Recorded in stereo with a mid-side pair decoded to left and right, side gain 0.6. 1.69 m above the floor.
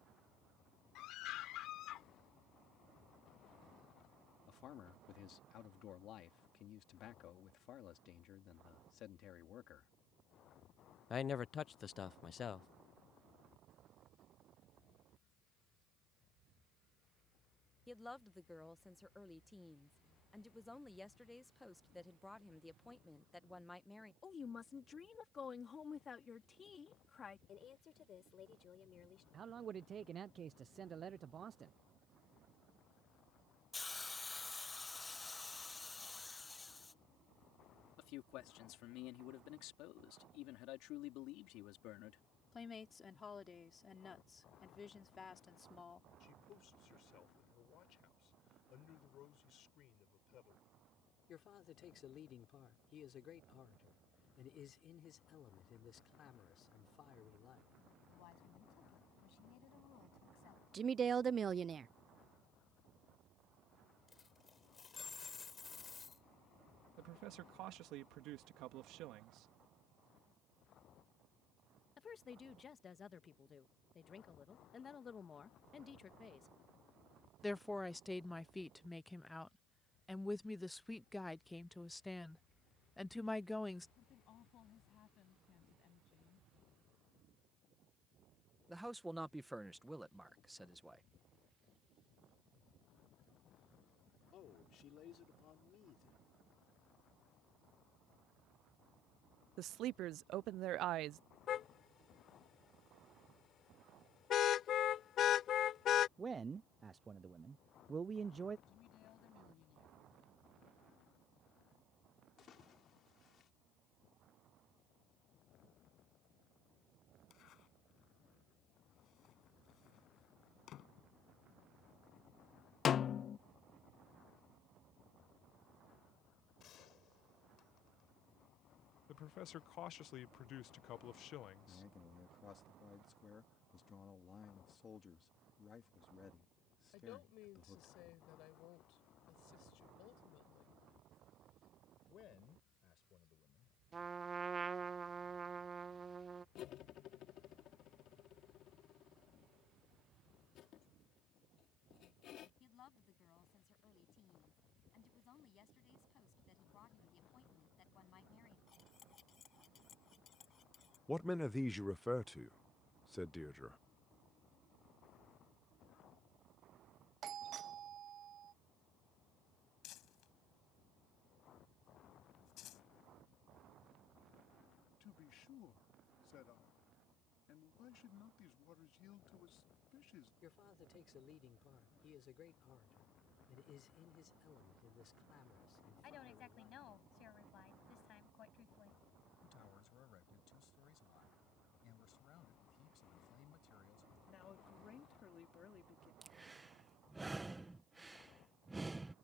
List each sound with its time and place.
0.9 s a scream: 65° left; by 2.1 s 60° left
4.5 s a man speaking: 55° left
11.1 s a man speaking: 40° left
17.9 s a woman speaking: 10° left
24.2 s a woman speaking: 35° left
27.5 s a woman speaking: 45° left
29.3 s a man speaking: 40° right
33.7 s a hiss: 20° left
38.0 s a man speaking: 70° left
42.5 s a woman speaking: 30° left
46.2 s a man speaking: 60° left
51.3 s a man speaking: 50° left
58.1 s a woman speaking: 70° left
60.7 s a woman speaking: 35° right
64.1 s a dropped coin: 25° left
67.0 s a man speaking: 70° right
72.0 s a woman speaking: 35° left
77.4 s a woman speaking: 10° left
84.0 s a woman speaking: 55° left
88.7 s a man speaking: 5° right
94.3 s a man speaking: 55° left
99.6 s a woman speaking: 60° right
101.5 s a car horn: 50° left
106.2 s a man speaking: 30° right
108.7 s a woman speaking: 60° left
112.4 s a splash: 50° left
117.3 s a zipper: 55° left
122.8 s a snare drum: 45° left
126.6 s a gunshot: 55° left
129.1 s a man speaking: 60° left
131.7 s a man speaking: 35° left
136.9 s a woman speaking: 70° left
142.1 s a man speaking: 55° left
143.9 s a trumpet: 30° right
146.6 s cutlery clinking: 60° left
152.6 s a woman speaking: 50° left
158.7 s cutlery clinking: 45° left
161.1 s a man speaking: 5° left
167.2 s a doorbell: 50° right
169.8 s crumpling: 65° left
175.0 s a man speaking: 65° left
180.4 s a man speaking: 50° left
186.0 s a woman speaking: 55° left
189.4 s a man speaking: 60° left
194.3 s a woman speaking: 45° left
196.2 s breathing: 15° right